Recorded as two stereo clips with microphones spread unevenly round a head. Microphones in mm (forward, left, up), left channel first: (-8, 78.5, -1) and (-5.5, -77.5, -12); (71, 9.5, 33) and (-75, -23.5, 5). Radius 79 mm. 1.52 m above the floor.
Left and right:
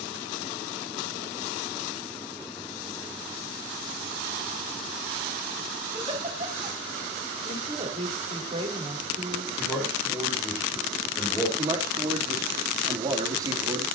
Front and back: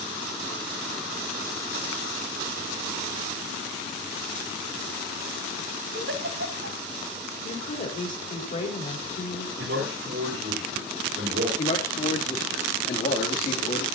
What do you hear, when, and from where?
5.9 s a giggle: 150° right, 2.5 m
7.4 s a woman speaking: 30° right, 3.5 m
9.6 s a man speaking: 170° left, 6 m
11.6 s a man speaking: 20° right, 3.5 m